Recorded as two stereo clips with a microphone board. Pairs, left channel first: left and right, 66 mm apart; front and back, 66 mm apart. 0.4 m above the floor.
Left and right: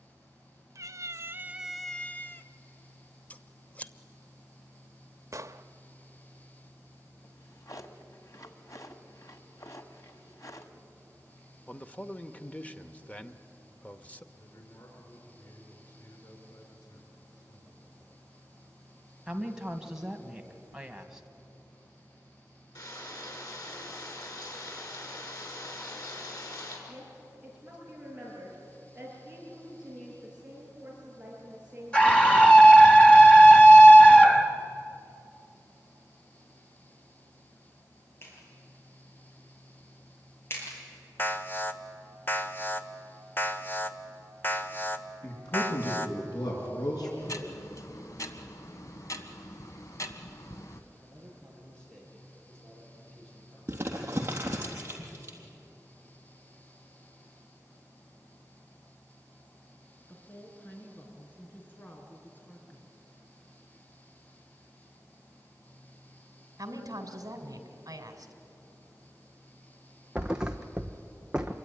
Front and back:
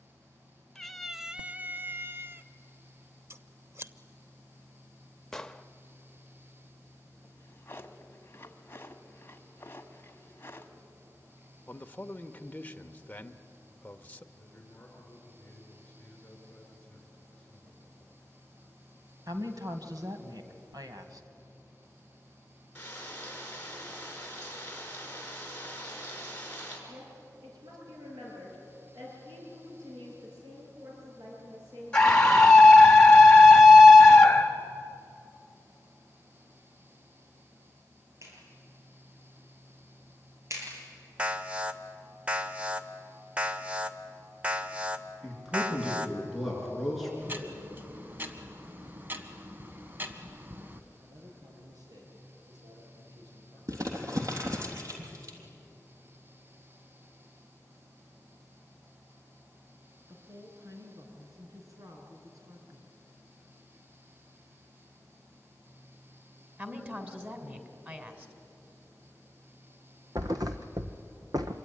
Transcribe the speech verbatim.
On the following conditions, then, of How many times does that make? I asked. It must be remembered that he who continues the same course of life in the same way. The perpendicular bluff rose from her. Another common mistake is that of confusing functions. The whole tiny bubble seemed to throb with its heartbeat. How many times does that make? I asked.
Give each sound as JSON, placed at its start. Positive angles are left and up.
{"t": 0.8, "sound": "a cat meowing", "azimuth_deg": -80, "distance_m": 0.8}
{"t": 3.3, "sound": "scissors", "azimuth_deg": 150, "distance_m": 0.8}
{"t": 5.3, "sound": "an explosion", "azimuth_deg": -80, "distance_m": 0.7}
{"t": 7.2, "sound": "a drawer", "azimuth_deg": 55, "distance_m": 1.4}
{"t": 11.7, "sound": "a man speaking", "azimuth_deg": 40, "distance_m": 0.9}
{"t": 14.3, "sound": "a man speaking", "azimuth_deg": 65, "distance_m": 5.5}
{"t": 19.3, "sound": "a woman speaking", "azimuth_deg": -170, "distance_m": 2.5}
{"t": 22.8, "sound": "frying", "azimuth_deg": 65, "distance_m": 5.5}
{"t": 26.9, "sound": "a woman speaking", "azimuth_deg": -160, "distance_m": 8.5}
{"t": 31.9, "sound": "a scream", "azimuth_deg": 50, "distance_m": 1.3}
{"t": 38.2, "sound": "a clap", "azimuth_deg": 140, "distance_m": 7.5}
{"t": 41.2, "sound": "an alarm", "azimuth_deg": 125, "distance_m": 1.1}
{"t": 45.2, "sound": "a man speaking", "azimuth_deg": 90, "distance_m": 6.0}
{"t": 47.2, "sound": "ticking", "azimuth_deg": 125, "distance_m": 1.5}
{"t": 51.0, "sound": "a man speaking", "azimuth_deg": 165, "distance_m": 8.5}
{"t": 53.7, "sound": "crumpling", "azimuth_deg": -145, "distance_m": 3.5}
{"t": 60.1, "sound": "a woman speaking", "azimuth_deg": 150, "distance_m": 4.5}
{"t": 66.6, "sound": "a woman speaking", "azimuth_deg": -115, "distance_m": 2.5}
{"t": 70.2, "sound": "a thud", "azimuth_deg": -170, "distance_m": 1.5}